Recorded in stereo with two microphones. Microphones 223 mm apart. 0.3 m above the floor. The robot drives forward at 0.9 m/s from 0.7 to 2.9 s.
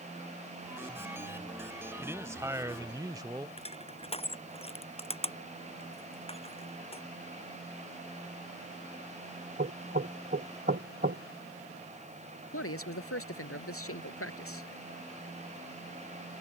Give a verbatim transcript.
It is higher than usual. Claudius was the first defender of this shameful practice.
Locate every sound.
2.0 s a man speaking: 10° right (ahead or behind); by 3.5 s 15° right (ahead or behind)
3.6 s crushing: 25° left (ahead or behind)
9.6 s knocking: 45° right (ahead or behind)
12.5 s a man speaking: 75° left (ahead or behind)